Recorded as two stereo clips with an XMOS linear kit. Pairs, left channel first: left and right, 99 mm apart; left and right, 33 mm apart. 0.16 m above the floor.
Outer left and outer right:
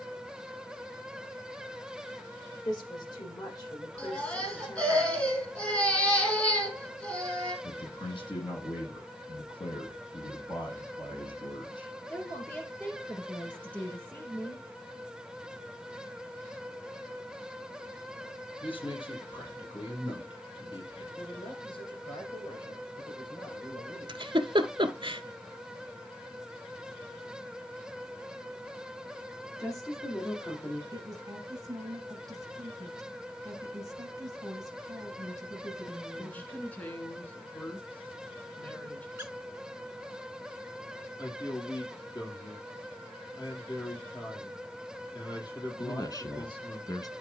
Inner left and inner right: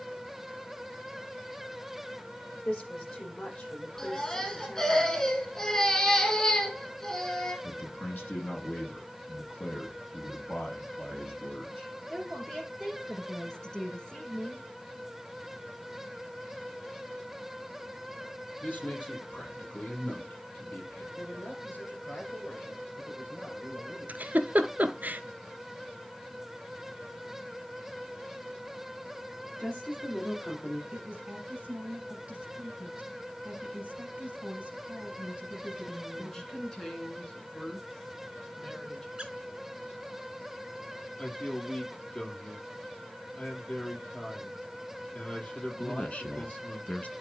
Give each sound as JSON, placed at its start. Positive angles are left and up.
{"t": 2.6, "sound": "a woman speaking", "side_deg": 40, "distance_m": 7.0}
{"t": 4.0, "sound": "a baby crying", "side_deg": 15, "distance_m": 3.5}
{"t": 7.6, "sound": "a man speaking", "side_deg": 60, "distance_m": 5.5}
{"t": 12.1, "sound": "a woman speaking", "side_deg": 15, "distance_m": 3.0}
{"t": 18.6, "sound": "a man speaking", "side_deg": 60, "distance_m": 4.5}
{"t": 21.1, "sound": "a man speaking", "side_deg": 60, "distance_m": 3.0}
{"t": 24.1, "sound": "a giggle", "side_deg": -60, "distance_m": 0.8}
{"t": 29.6, "sound": "a woman speaking", "side_deg": 35, "distance_m": 3.5}
{"t": 30.9, "sound": "a woman speaking", "side_deg": -40, "distance_m": 3.0}
{"t": 36.2, "sound": "a woman speaking", "side_deg": 15, "distance_m": 2.0}
{"t": 39.2, "sound": "a squeak", "side_deg": -20, "distance_m": 1.0}
{"t": 41.2, "sound": "a man speaking", "side_deg": 50, "distance_m": 5.5}
{"t": 45.8, "sound": "a man speaking", "side_deg": 40, "distance_m": 1.5}